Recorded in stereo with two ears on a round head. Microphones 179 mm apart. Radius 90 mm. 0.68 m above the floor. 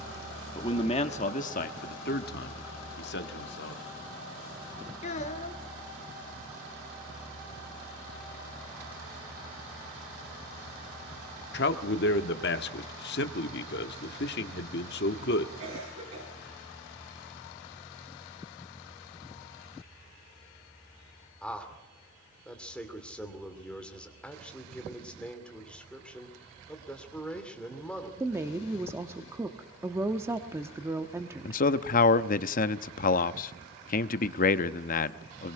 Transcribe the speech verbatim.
But when the man saw this sight for the third time, he said to himself, Trout were there in the basket simply because the fishing had been so good. Ah, that sacred symbol of yours has actually given its name to a description of desperation and muddle. The maid, who was also cook, arose up as the girl entered. And so the power of the descendants of Pelops came to be greater than that of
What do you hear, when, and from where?
0.6 s a man speaking: 25° left (ahead or behind), 1.4 m; by 3.8 s 60° left (ahead or behind), 1.9 m
5.0 s a child speaking: 35° left (ahead or behind), 0.9 m
11.5 s a man speaking: 55° left (ahead or behind), 1.1 m
15.6 s a cough: 85° right, 6.5 m
21.4 s a man speaking: 5° left (ahead or behind), 2.5 m
28.2 s a woman speaking: 15° right (ahead or behind), 0.9 m
31.4 s a man speaking: 45° left (ahead or behind), 0.6 m